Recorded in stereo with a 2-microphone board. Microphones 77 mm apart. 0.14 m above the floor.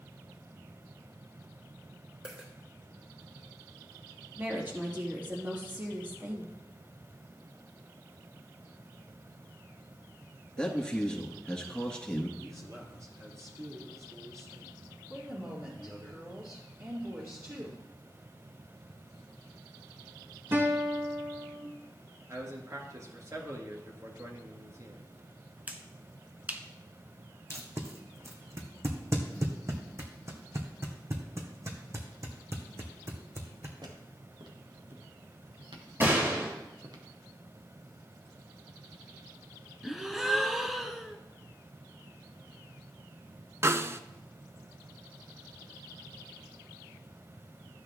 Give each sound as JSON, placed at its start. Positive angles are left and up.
{"t": 2.2, "sound": "a dropped coin", "side_deg": -15, "distance_m": 3.0}
{"t": 4.4, "sound": "a woman speaking", "side_deg": -25, "distance_m": 3.5}
{"t": 10.6, "sound": "a man speaking", "side_deg": 10, "distance_m": 2.0}
{"t": 12.4, "sound": "a man speaking", "side_deg": -45, "distance_m": 3.0}
{"t": 15.1, "sound": "a woman speaking", "side_deg": -35, "distance_m": 3.5}
{"t": 20.5, "sound": "a guitar", "side_deg": -35, "distance_m": 4.0}
{"t": 22.3, "sound": "a man speaking", "side_deg": -45, "distance_m": 2.0}
{"t": 25.7, "sound": "a finger snap", "side_deg": -25, "distance_m": 1.1}
{"t": 27.5, "sound": "tape being pulled", "side_deg": -40, "distance_m": 2.0}
{"t": 33.8, "sound": "footsteps", "side_deg": -60, "distance_m": 3.0}
{"t": 36.0, "sound": "a gunshot", "side_deg": -30, "distance_m": 4.0}
{"t": 39.8, "sound": "a gasp", "side_deg": -5, "distance_m": 1.0}
{"t": 43.6, "sound": "a snare drum", "side_deg": -35, "distance_m": 0.5}